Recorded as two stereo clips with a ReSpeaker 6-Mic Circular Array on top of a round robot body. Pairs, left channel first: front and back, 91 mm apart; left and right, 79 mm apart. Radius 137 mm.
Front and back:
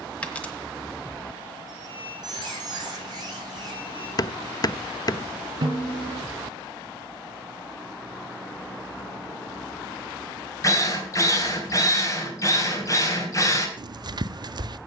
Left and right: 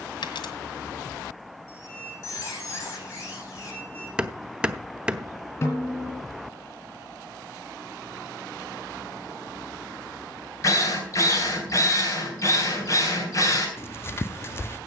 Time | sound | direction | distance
0.2 | a dropped coin | 75° left | 1.6 m
1.7 | a squeak | 135° left | 9 m
4.2 | hammering | 15° right | 1.0 m
5.6 | a snare drum | 140° left | 6 m
10.6 | a drill | 50° left | 4 m
13.8 | writing | 145° left | 0.9 m